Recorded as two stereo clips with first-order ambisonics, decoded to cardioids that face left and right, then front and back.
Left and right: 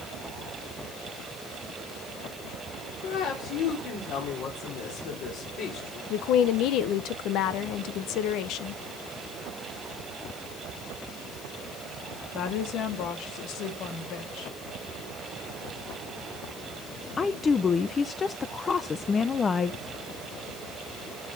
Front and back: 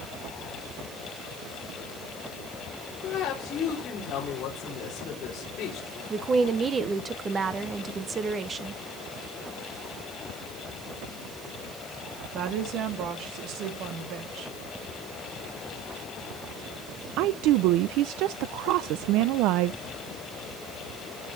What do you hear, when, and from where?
3.0 s a woman speaking: 55° left, 4 m
6.1 s a woman speaking: 110° left, 1.0 m
12.3 s a woman speaking: 135° left, 1.7 m
17.2 s a woman speaking: 160° left, 0.5 m